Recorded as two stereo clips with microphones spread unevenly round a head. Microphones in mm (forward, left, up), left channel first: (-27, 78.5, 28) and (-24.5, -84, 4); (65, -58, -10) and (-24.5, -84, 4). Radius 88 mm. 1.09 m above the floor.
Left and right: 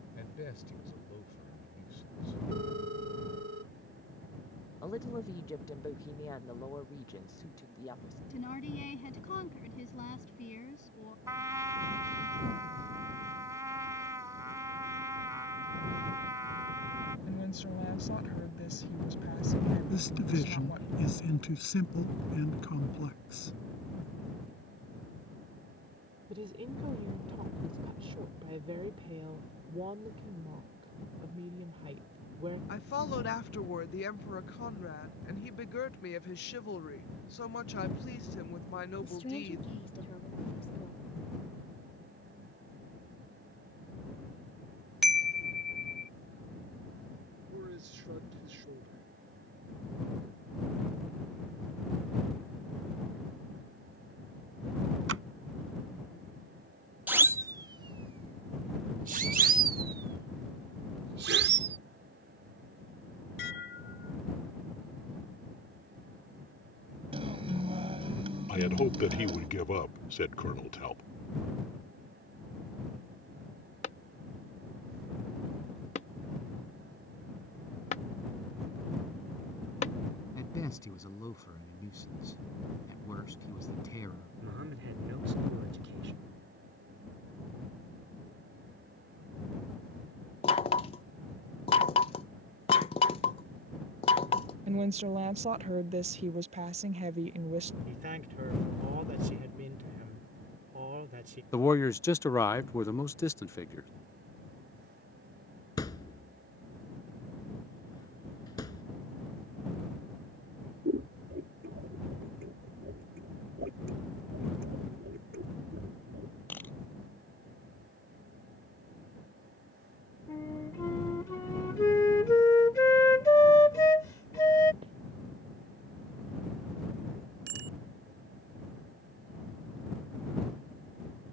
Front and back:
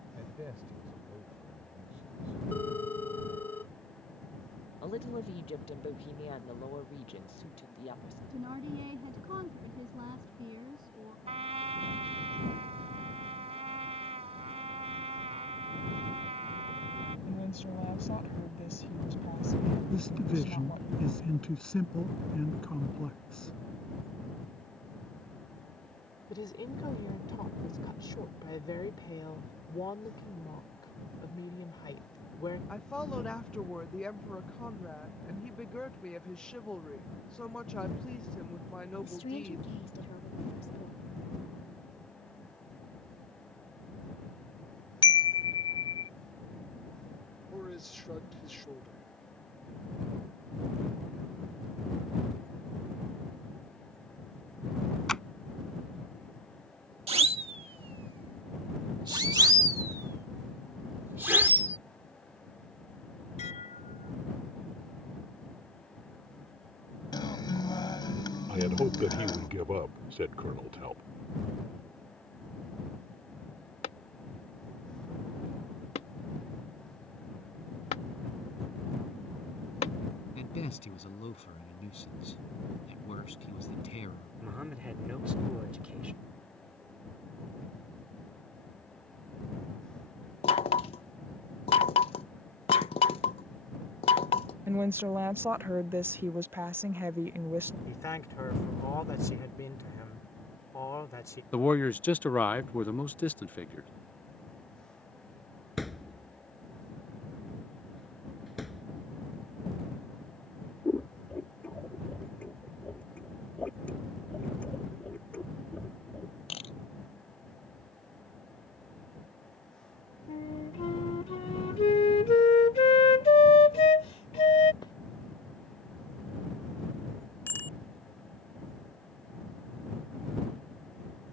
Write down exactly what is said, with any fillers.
and nasty as poultry uses. A little of Egypt and Bohemia and the lower regions suited the opposite. Thénardier had conquered his last fears, or... When Sir Lancelot heard this, he was passing. This division is into simple and complex. But his incoherent talk was cut short by a very pale, wan-looking monk of medium height, wearing... I followed afterward the Emperor Conrad, and he begirt me of his chivalry, so much I pleased him with my noble deed. Gazed at her with scorn. Horace shrugged his shoulder. I had hoped that he would give up, said Colonel Talbot. At best, he was a loafer and a nuisance. At worst, he was the terror. Muhammad had no school education. And when Sir Lancelot heard this, he was passing heavy and whistled. He thanked her for all that she had been to him, all that she... The warriors just arrived were the most distant figures.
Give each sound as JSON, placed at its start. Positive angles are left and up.
{"t": 0.1, "sound": "a man speaking", "azimuth_deg": 120}
{"t": 2.5, "sound": "a phone ringing", "azimuth_deg": -55}
{"t": 4.8, "sound": "a woman speaking", "azimuth_deg": 20}
{"t": 8.3, "sound": "a woman speaking", "azimuth_deg": 135}
{"t": 11.3, "sound": "a trumpet", "azimuth_deg": -160}
{"t": 17.3, "sound": "a woman speaking", "azimuth_deg": 60}
{"t": 19.9, "sound": "a man speaking", "azimuth_deg": 105}
{"t": 26.3, "sound": "a woman speaking", "azimuth_deg": -25}
{"t": 32.7, "sound": "a woman speaking", "azimuth_deg": 95}
{"t": 39.0, "sound": "a woman speaking", "azimuth_deg": 30}
{"t": 45.0, "sound": "a chime", "azimuth_deg": -5}
{"t": 47.5, "sound": "a man speaking", "azimuth_deg": -75}
{"t": 55.1, "sound": "a clap", "azimuth_deg": -70}
{"t": 57.1, "sound": "a siren", "azimuth_deg": -165}
{"t": 63.4, "sound": "dishes clattering", "azimuth_deg": 55}
{"t": 67.1, "sound": "a guitar", "azimuth_deg": -25}
{"t": 68.5, "sound": "a man speaking", "azimuth_deg": 135}
{"t": 73.8, "sound": "a clap", "azimuth_deg": 35}
{"t": 80.3, "sound": "a man speaking", "azimuth_deg": 20}
{"t": 84.4, "sound": "a man speaking", "azimuth_deg": -90}
{"t": 90.4, "sound": "knocking", "azimuth_deg": 30}
{"t": 94.7, "sound": "a woman speaking", "azimuth_deg": -95}
{"t": 97.9, "sound": "a man speaking", "azimuth_deg": -40}
{"t": 101.5, "sound": "a man speaking", "azimuth_deg": 20}
{"t": 105.8, "sound": "a thud", "azimuth_deg": 120}
{"t": 110.8, "sound": "scissors", "azimuth_deg": -60}
{"t": 116.5, "sound": "a camera shutter", "azimuth_deg": 10}
{"t": 120.3, "sound": "a flute", "azimuth_deg": 25}
{"t": 124.8, "sound": "footsteps", "azimuth_deg": -25}
{"t": 127.5, "sound": "a bicycle bell", "azimuth_deg": -50}